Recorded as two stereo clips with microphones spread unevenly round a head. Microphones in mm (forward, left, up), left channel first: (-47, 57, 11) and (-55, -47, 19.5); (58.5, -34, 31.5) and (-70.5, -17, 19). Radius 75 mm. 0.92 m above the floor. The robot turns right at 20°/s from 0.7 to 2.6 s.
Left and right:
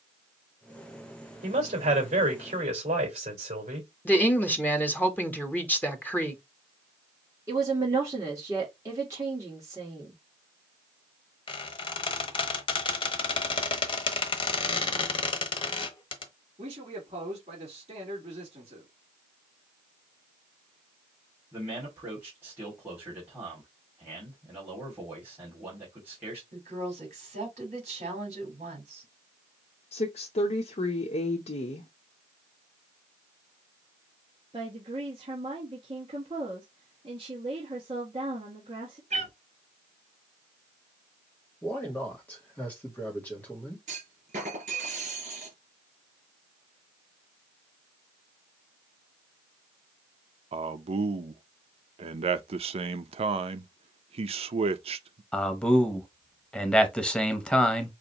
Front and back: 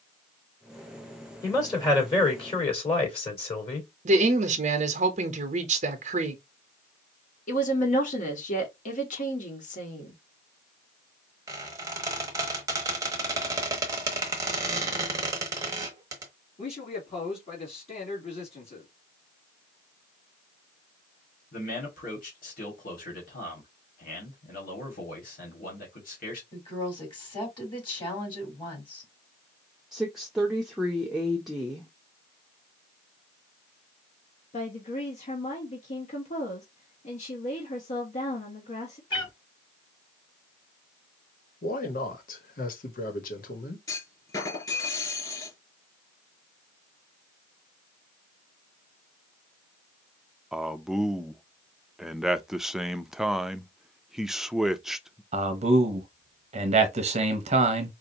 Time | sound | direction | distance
1.4 | a man speaking | 75° right | 3.5 m
4.0 | a woman speaking | 155° left | 0.9 m
7.5 | a woman speaking | 25° right | 2.0 m
11.5 | a squeak | 105° left | 0.9 m
16.6 | a man speaking | 45° right | 2.5 m
21.5 | a man speaking | 15° right | 2 m
26.5 | a woman speaking | 60° right | 3.5 m
29.9 | a woman speaking | 85° left | 0.7 m
34.5 | a woman speaking | 40° right | 1.2 m
39.1 | a cat meowing | 55° right | 2 m
41.6 | a man speaking | 10° left | 1.4 m
43.9 | a clunk | 70° right | 3.5 m
50.5 | a man speaking | 105° right | 0.6 m
55.3 | a man speaking | 160° left | 1.2 m